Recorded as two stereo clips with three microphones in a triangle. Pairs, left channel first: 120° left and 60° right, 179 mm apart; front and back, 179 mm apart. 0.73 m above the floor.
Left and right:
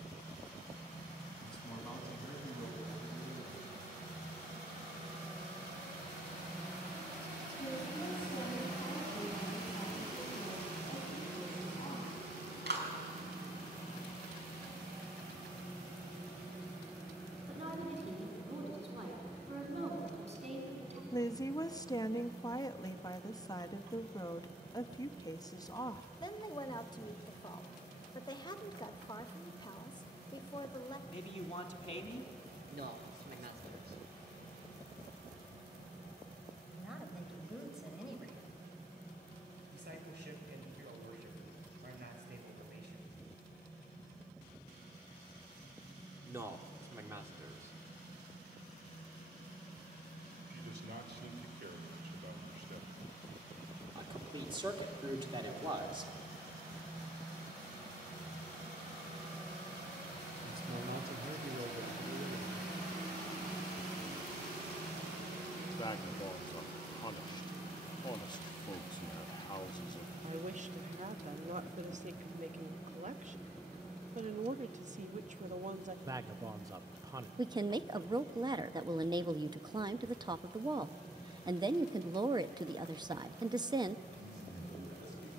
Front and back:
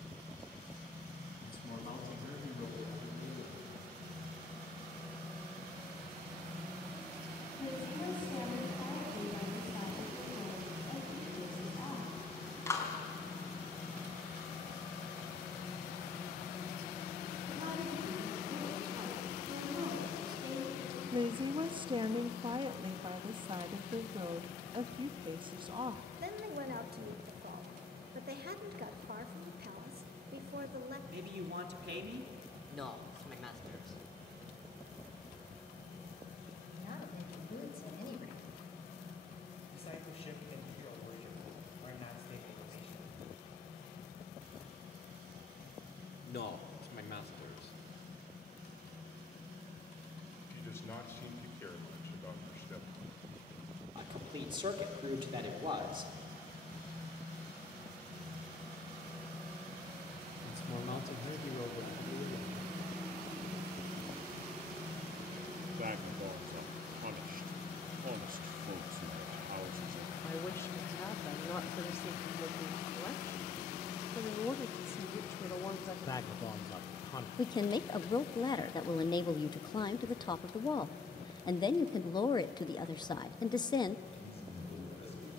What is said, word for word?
Lizzie was standing quietly by the side of the road a few paces off. Then they went out to meet the frog, but they hadn't got far from the palace before the leper... Maybe you want to pay me? No, it's my master's. Not of making boots at any rate. Discipleship and hero worship are not stable relation. No, it's my master's. Does not seem to care much about your stepmother. A complete circuit proved that it was. It's more not to hear you over the Vagabonds are punished. Honest folks in their houses. I wish to have them, not for the sake of making a collection, but in order to see which were the ones that vagabonds are punished. We can make a rope ladder that will enable you to climb to the top of the wall, and then you can lower it to the other side and descend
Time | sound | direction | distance
1.4 | a man speaking | 35° left | 5 m
7.6 | a woman speaking | 65° left | 6 m
12.7 | a clap | 75° right | 4 m
17.5 | a woman speaking | 115° right | 6 m
21.1 | a woman speaking | 165° left | 0.9 m
26.2 | a woman speaking | 175° right | 1.2 m
31.1 | a man speaking | straight behind | 1.3 m
32.7 | a man speaking | 90° right | 1.8 m
36.8 | a woman speaking | 25° left | 4 m
39.7 | a man speaking | 55° right | 4 m
46.2 | a man speaking | 15° left | 1.7 m
50.5 | a man speaking | 75° right | 2.5 m
54.0 | a man speaking | 120° right | 2.5 m
60.4 | a man speaking | 45° right | 2 m
65.8 | a man speaking | straight behind | 0.8 m
70.2 | a woman speaking | 70° right | 0.8 m
76.0 | a man speaking | 25° right | 0.5 m
77.4 | a woman speaking | 30° right | 0.6 m
84.1 | a man speaking | 55° right | 6 m